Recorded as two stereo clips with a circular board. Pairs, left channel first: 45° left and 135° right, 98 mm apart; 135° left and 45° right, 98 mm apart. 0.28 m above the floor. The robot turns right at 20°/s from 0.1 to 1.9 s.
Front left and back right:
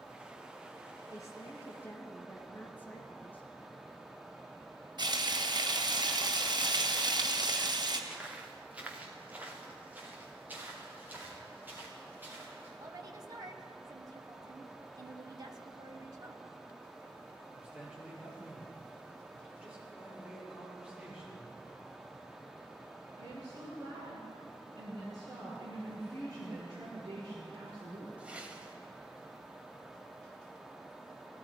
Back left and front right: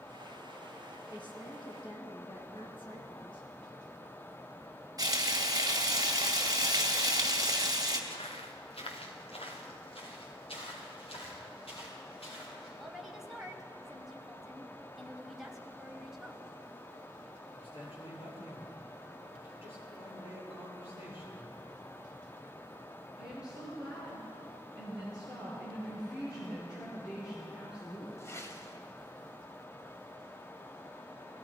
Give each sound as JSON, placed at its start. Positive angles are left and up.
{"t": 1.1, "sound": "a woman speaking", "azimuth_deg": 100, "distance_m": 3.0}
{"t": 5.0, "sound": "frying", "azimuth_deg": -95, "distance_m": 1.9}
{"t": 8.1, "sound": "footsteps", "azimuth_deg": 140, "distance_m": 1.2}
{"t": 12.8, "sound": "a woman speaking", "azimuth_deg": -130, "distance_m": 1.2}
{"t": 17.6, "sound": "a man speaking", "azimuth_deg": 150, "distance_m": 6.0}
{"t": 23.2, "sound": "a woman speaking", "azimuth_deg": 180, "distance_m": 3.5}
{"t": 28.2, "sound": "a whoosh", "azimuth_deg": 160, "distance_m": 1.5}